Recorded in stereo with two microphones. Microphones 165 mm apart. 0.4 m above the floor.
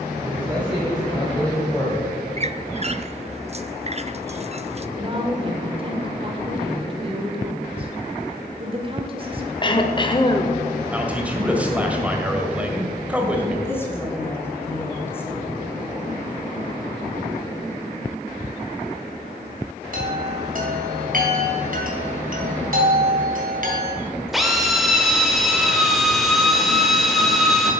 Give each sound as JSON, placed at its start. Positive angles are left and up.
{"t": 0.2, "sound": "a man speaking", "side_deg": -20, "distance_m": 1.9}
{"t": 2.4, "sound": "a squeak", "side_deg": -40, "distance_m": 0.5}
{"t": 5.0, "sound": "a woman speaking", "side_deg": -35, "distance_m": 1.6}
{"t": 9.6, "sound": "throat clearing", "side_deg": 30, "distance_m": 1.0}
{"t": 10.9, "sound": "a man speaking", "side_deg": -10, "distance_m": 1.8}
{"t": 13.7, "sound": "a woman speaking", "side_deg": 15, "distance_m": 3.0}
{"t": 19.9, "sound": "a chime", "side_deg": -60, "distance_m": 2.5}
{"t": 24.3, "sound": "a drill", "side_deg": 0, "distance_m": 1.7}